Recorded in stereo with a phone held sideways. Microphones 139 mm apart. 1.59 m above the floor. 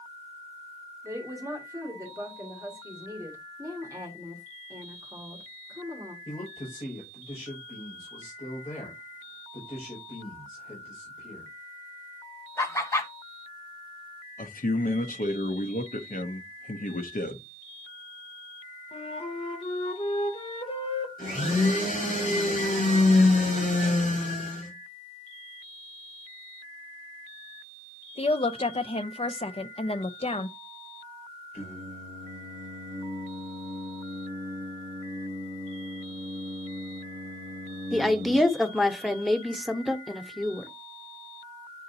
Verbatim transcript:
That it was not food that Buck and the Huskies needed. Now, Agnes, Anna called. Come along. He looked to see if the dish of beans was still there. The dish of beans had disappeared. A few minutes later, we looked at him, and he was dead. Theo looked up at him for a second and then looked down. The ideas of my friend may be summed up in a few words.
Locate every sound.
1.0 s a woman speaking: 20° right (ahead or behind), 2 m
3.6 s a woman speaking: 25° right (ahead or behind), 1.8 m
6.2 s a man speaking: 45° left (ahead or behind), 6 m
12.6 s laughter: 20° left (ahead or behind), 1.4 m
14.4 s a man speaking: 80° left, 0.9 m
18.9 s a flute: 45° left (ahead or behind), 1.0 m
21.2 s a blender: 60° left (ahead or behind), 4.5 m
28.2 s a woman speaking: 45° left (ahead or behind), 0.6 m
31.5 s singing: 50° left (ahead or behind), 5 m
37.9 s a woman speaking: centre (ahead or behind), 0.8 m